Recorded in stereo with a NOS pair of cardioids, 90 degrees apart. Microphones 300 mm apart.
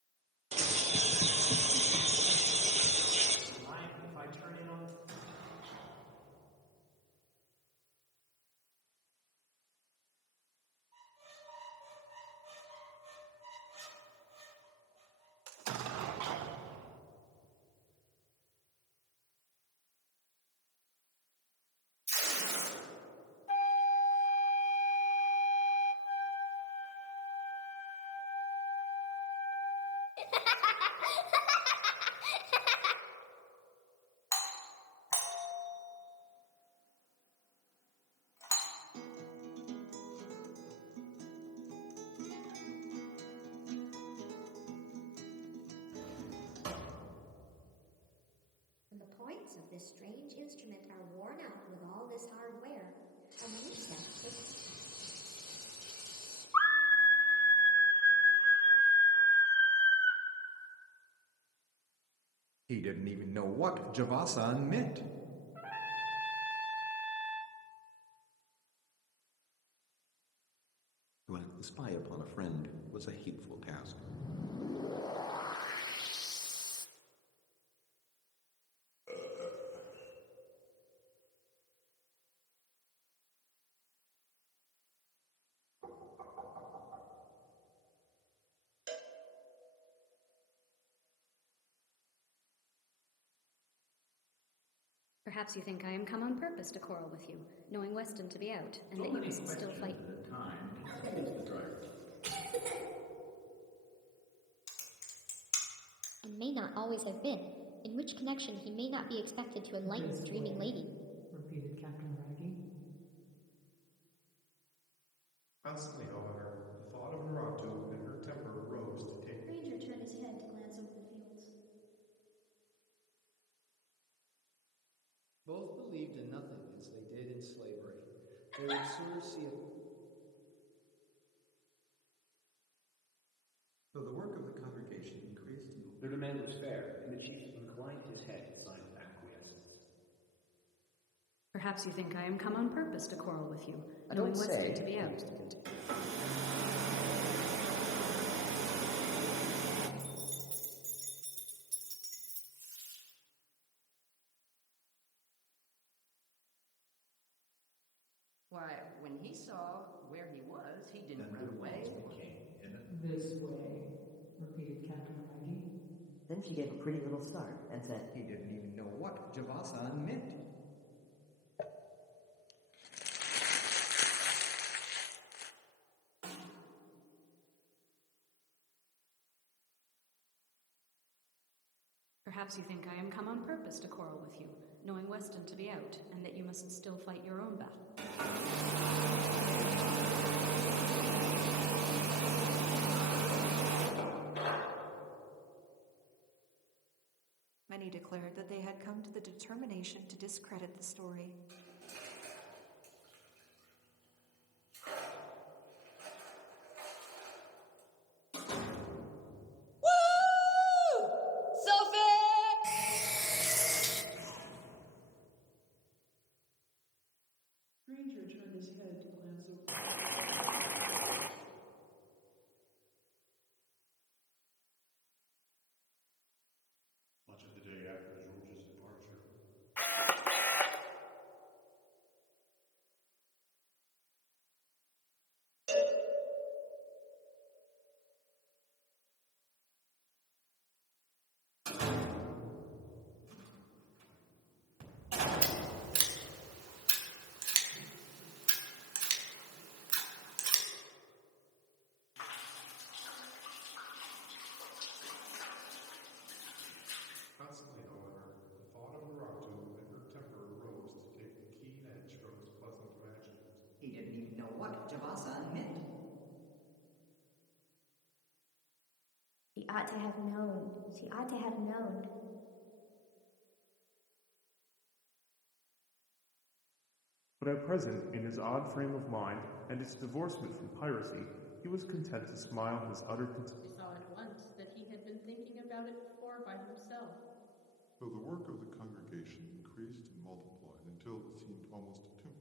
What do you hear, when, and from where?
0.5 s a bird: 20° right, 0.8 m
3.5 s a man speaking: 15° right, 3.5 m
4.9 s an explosion: 35° right, 1.4 m
10.9 s a squeak: 20° right, 1.7 m
15.5 s an explosion: 65° right, 0.6 m
22.1 s tape being pulled: 20° right, 3 m
23.5 s a flute: 25° left, 0.6 m
26.0 s a trumpet: 20° left, 1.1 m
30.2 s laughter: 60° left, 0.5 m
34.3 s a doorbell: 10° left, 1.6 m
38.9 s a guitar: 70° right, 0.7 m
45.9 s a drawer: 55° right, 1.9 m
48.9 s a woman speaking: 30° right, 1.2 m
53.3 s a bird: 30° left, 2.5 m
56.5 s a scream: 5° left, 1.1 m
62.7 s a man speaking: 50° right, 0.6 m
65.5 s a trumpet: 5° right, 0.8 m
71.3 s a man speaking: 65° left, 0.8 m
73.5 s a whoosh: 15° left, 0.5 m
79.1 s a bird: 10° left, 1.6 m
85.8 s knocking: 65° right, 3 m
88.9 s a cowbell: 40° right, 0.9 m
95.3 s a woman speaking: 30° left, 0.6 m
99.0 s a man speaking: 65° left, 3 m
100.8 s a cough: 65° right, 2.5 m
104.7 s typing on a keyboard: 60° left, 1.8 m
106.2 s a woman speaking: 15° right, 0.6 m
109.8 s a woman speaking: 10° right, 1.6 m
115.6 s a man speaking: 45° left, 3 m
119.5 s a woman speaking: 40° right, 3 m
125.5 s a man speaking: 60° right, 1.0 m
128.5 s a giggle: 40° left, 2.5 m
133.9 s a man speaking: 45° right, 1.5 m
136.0 s a man speaking: 5° left, 3.5 m
141.5 s a woman speaking: 45° left, 0.7 m
144.1 s a man speaking: 10° left, 0.8 m
145.7 s a hair dryer: 40° right, 0.9 m
150.0 s keys jangling: 40° right, 3 m
152.5 s a dropped coin: 10° right, 3 m
158.5 s a woman speaking: 60° right, 0.9 m
161.2 s a man speaking: 40° left, 3.5 m
162.9 s a woman speaking: 30° left, 2.5 m
166.3 s a man speaking: 10° left, 0.8 m
168.1 s a man speaking: 30° left, 0.9 m
171.6 s crumpling: 35° left, 0.5 m
176.2 s a snare drum: 50° right, 3.5 m
182.3 s a woman speaking: 65° right, 0.9 m
188.0 s a hair dryer: 70° right, 1.6 m
194.0 s dishes clattering: 35° left, 3 m
197.7 s a woman speaking: 65° right, 0.6 m
201.5 s cutlery clinking: 50° right, 2 m
208.3 s a door slam: 20° left, 3 m
209.8 s a shout: straight ahead, 1.0 m
212.6 s a running tap: straight ahead, 1.5 m
214.1 s an explosion: 10° left, 1.3 m
217.9 s a woman speaking: 40° right, 3.5 m
219.7 s boiling: 5° right, 0.6 m
227.3 s a man speaking: 25° right, 3 m
229.8 s a camera shutter: 5° left, 0.6 m
235.7 s a cowbell: 65° right, 3 m
241.7 s a door slam: 60° right, 3.5 m
245.4 s scissors: 55° right, 1.3 m
252.2 s dripping: 45° left, 1.0 m
257.4 s a man speaking: 45° right, 3.5 m
263.8 s a man speaking: 55° right, 2.5 m
269.6 s a woman speaking: 55° left, 1.0 m
277.4 s a man speaking: 10° left, 0.6 m
283.6 s a woman speaking: 35° left, 1.5 m
288.0 s a man speaking: straight ahead, 1.3 m